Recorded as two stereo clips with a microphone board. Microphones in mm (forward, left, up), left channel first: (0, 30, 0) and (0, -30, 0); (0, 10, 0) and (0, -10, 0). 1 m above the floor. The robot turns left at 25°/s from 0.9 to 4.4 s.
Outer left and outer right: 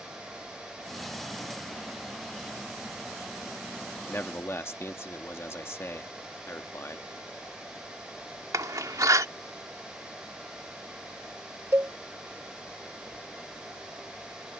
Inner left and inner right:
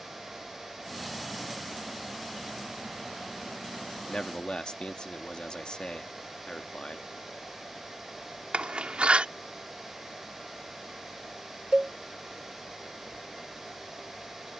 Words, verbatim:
Nevertheless, the incident was as I say, I replied.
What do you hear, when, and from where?
4.1 s a man speaking: 35° left (ahead or behind); by 7.0 s 45° left (ahead or behind)
8.5 s a door slam: 70° right (ahead or behind)
11.7 s a cowbell: 40° right (ahead or behind)